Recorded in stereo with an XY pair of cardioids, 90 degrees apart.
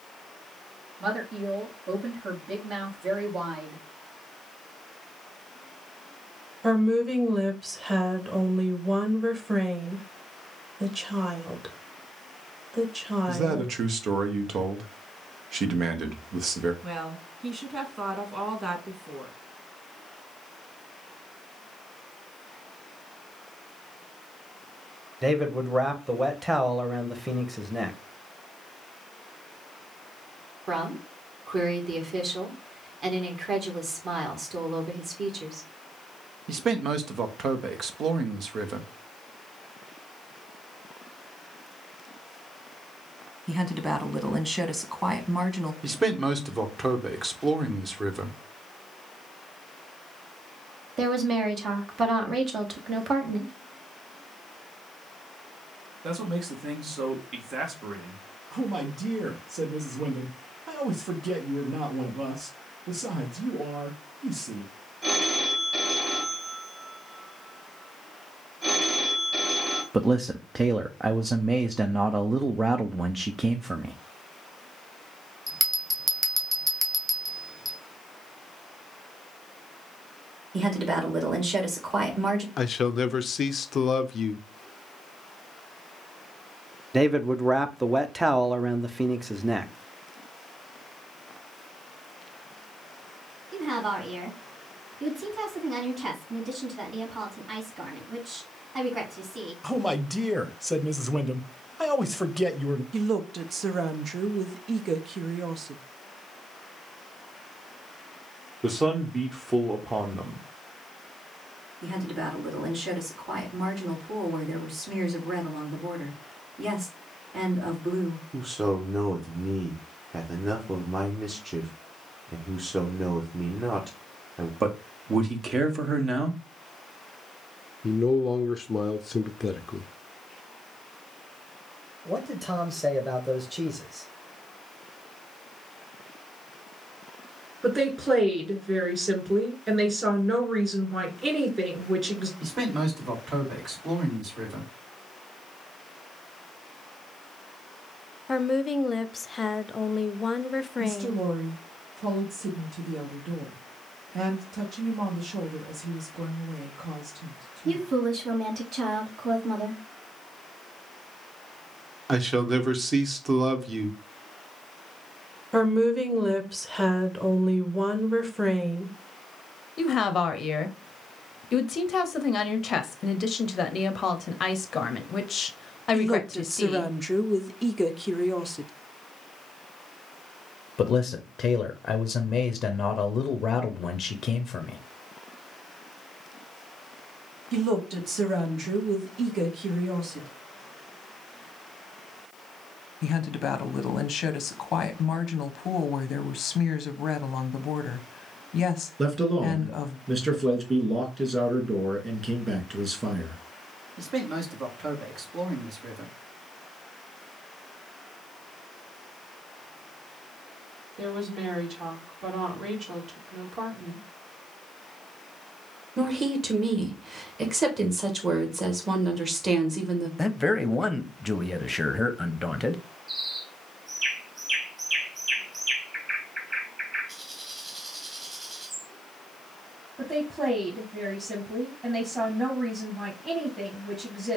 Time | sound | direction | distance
1.0 | a woman speaking | 70° right | 1.8 m
6.6 | a woman speaking | 30° right | 1.3 m
13.3 | a man speaking | 70° right | 0.9 m
16.8 | a woman speaking | 35° right | 2 m
25.2 | a man speaking | 15° right | 1.1 m
30.7 | a woman speaking | 50° right | 1.7 m
36.5 | a man speaking | 70° right | 0.8 m
43.5 | a woman speaking | 15° right | 1.3 m
45.8 | a man speaking | 35° right | 1.1 m
51.0 | a woman speaking | 60° right | 1.4 m
56.0 | a man speaking | 65° right | 1.3 m
58.5 | a man speaking | 65° right | 1.0 m
65.0 | a phone ringing | 30° right | 1.4 m
69.9 | a man speaking | 35° right | 0.5 m
75.5 | a bell | 25° right | 1.3 m
80.5 | a woman speaking | 50° right | 2 m
82.6 | a man speaking | 50° left | 0.6 m
86.9 | a man speaking | 20° right | 0.6 m
93.5 | a woman speaking | 45° right | 2.5 m
99.6 | a man speaking | straight ahead | 0.9 m
102.9 | a woman speaking | 60° right | 0.7 m
108.6 | a man speaking | 25° right | 0.8 m
111.8 | a woman speaking | 70° right | 2.5 m
118.3 | a man speaking | 30° right | 0.9 m
124.6 | a man speaking | 50° right | 1.0 m
127.8 | a man speaking | 30° left | 0.6 m
132.1 | a man speaking | 10° right | 1.0 m
137.6 | a woman speaking | 35° right | 2.5 m
142.4 | a man speaking | 70° right | 3 m
148.3 | a woman speaking | 30° left | 0.6 m
150.8 | a woman speaking | 65° right | 1.1 m
157.7 | a woman speaking | 65° right | 2 m
162.1 | a man speaking | 35° right | 1.0 m
165.5 | a woman speaking | 10° right | 0.9 m
169.8 | a woman speaking | 50° left | 0.7 m
175.9 | a woman speaking | 5° right | 0.6 m
180.8 | a man speaking | 60° left | 0.7 m
187.5 | a woman speaking | 65° right | 1.6 m
193.0 | a woman speaking | 65° left | 0.9 m
199.0 | a man speaking | 35° right | 2 m
204.0 | a man speaking | 70° right | 1.7 m
211.0 | a woman speaking | 60° right | 2.5 m
216.0 | a woman speaking | 40° right | 1.5 m
220.2 | a man speaking | 10° left | 0.8 m
223.1 | a bird | 30° right | 1.6 m
230.0 | a woman speaking | 25° right | 1.5 m